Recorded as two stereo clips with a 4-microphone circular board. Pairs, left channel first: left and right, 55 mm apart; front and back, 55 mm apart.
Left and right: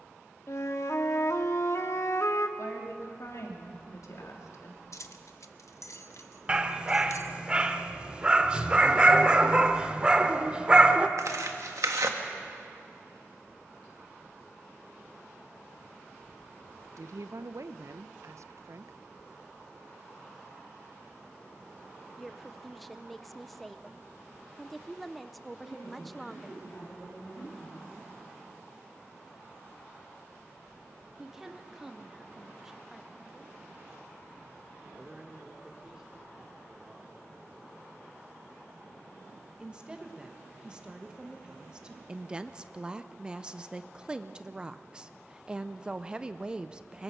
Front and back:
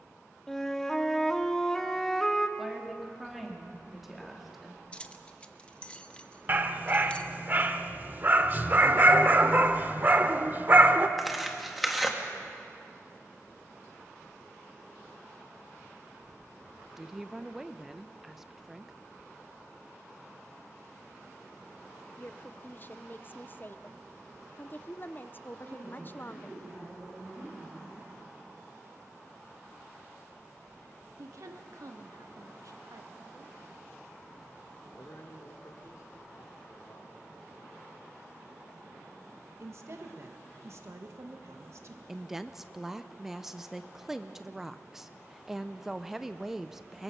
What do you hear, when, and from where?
0.5 s a flute: 80° left, 1.1 m
2.6 s a woman speaking: 95° left, 3 m
4.9 s keys jangling: 70° left, 0.9 m
6.5 s a dog barking: 150° right, 0.9 m
11.2 s tearing paper: 90° right, 1.6 m
17.0 s a woman speaking: 95° right, 0.6 m
22.2 s a woman speaking: straight ahead, 0.6 m
25.6 s a woman speaking: 125° left, 6.5 m
31.2 s a woman speaking: 170° right, 1.1 m
34.9 s a man speaking: 10° right, 3 m
39.6 s a woman speaking: 160° right, 1.4 m
42.1 s a woman speaking: 110° right, 0.5 m